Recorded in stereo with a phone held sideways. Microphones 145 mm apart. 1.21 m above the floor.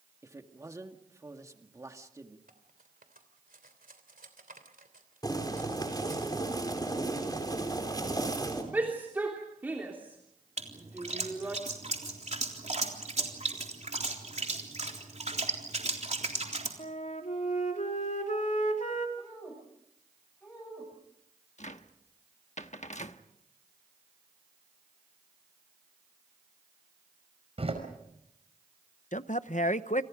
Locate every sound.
0.2 s a man speaking: 20° right (ahead or behind), 2.0 m
2.5 s cutlery clinking: 80° right, 3 m
5.2 s boiling: 25° left (ahead or behind), 4 m
8.7 s a shout: 10° right (ahead or behind), 3 m
10.6 s a splash: 50° right (ahead or behind), 3.5 m
16.8 s a flute: 60° left (ahead or behind), 3 m
19.2 s a woman speaking: 15° left (ahead or behind), 8.5 m
21.6 s a cupboard door: 55° left (ahead or behind), 1.1 m
27.6 s a door slam: 45° right (ahead or behind), 5.5 m
29.1 s a man speaking: 60° left (ahead or behind), 0.8 m